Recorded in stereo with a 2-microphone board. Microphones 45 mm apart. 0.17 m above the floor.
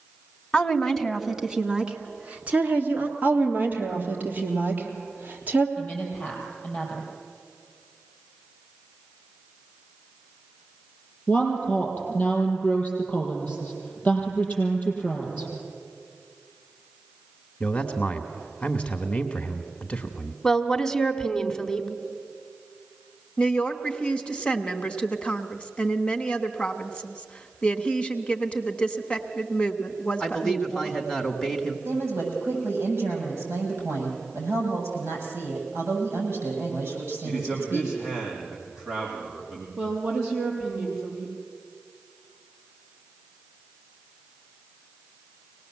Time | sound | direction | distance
0.5 | a woman speaking | 20° left (ahead or behind) | 1.2 m
3.2 | a woman speaking | 35° right (ahead or behind) | 3.5 m
5.8 | a woman speaking | 15° left (ahead or behind) | 5 m
11.3 | a woman speaking | 30° left (ahead or behind) | 6 m
17.6 | a man speaking | 25° left (ahead or behind) | 1.1 m
20.4 | a woman speaking | 10° left (ahead or behind) | 1.0 m
23.4 | a woman speaking | 25° left (ahead or behind) | 1.1 m
30.2 | a man speaking | 10° left (ahead or behind) | 1.6 m
31.9 | a woman speaking | 55° right (ahead or behind) | 7.5 m
37.2 | a man speaking | 15° right (ahead or behind) | 6.5 m
39.8 | a woman speaking | 15° right (ahead or behind) | 6.5 m